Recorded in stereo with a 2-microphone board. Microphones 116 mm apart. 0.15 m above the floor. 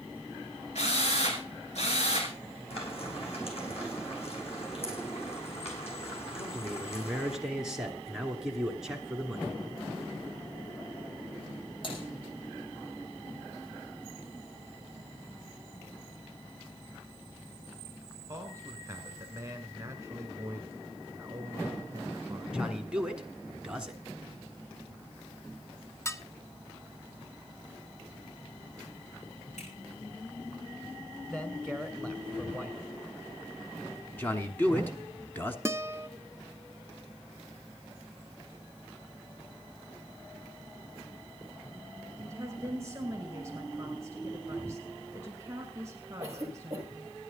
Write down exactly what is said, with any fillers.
Your marriage day is set, and I will give you a check for the money. All through habit that man is naturally going through. Johnny Do It does it. Then Garrett left for White. Johnny Do It does it. It has been so many years my promise to give advice that you cannot be surprised, Mister White.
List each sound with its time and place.
0.8 s a drill: 75° left (ahead or behind), 6.5 m
2.7 s frying: 60° left (ahead or behind), 4 m
6.4 s a man speaking: 5° right (ahead or behind), 2.5 m
11.8 s typing on a keyboard: 50° left (ahead or behind), 6.5 m
18.3 s a man speaking: 25° right (ahead or behind), 1.5 m
22.5 s a man speaking: 5° right (ahead or behind), 1.5 m
26.1 s dishes clattering: 25° left (ahead or behind), 0.8 m
29.6 s a finger snap: 85° left, 10 m
31.3 s a man speaking: 5° left (ahead or behind), 1.3 m
34.2 s a man speaking: 20° left (ahead or behind), 1.1 m
35.6 s a guitar: 25° right (ahead or behind), 0.5 m
42.3 s a woman speaking: 25° right (ahead or behind), 1.9 m
46.2 s a cough: 25° right (ahead or behind), 4.5 m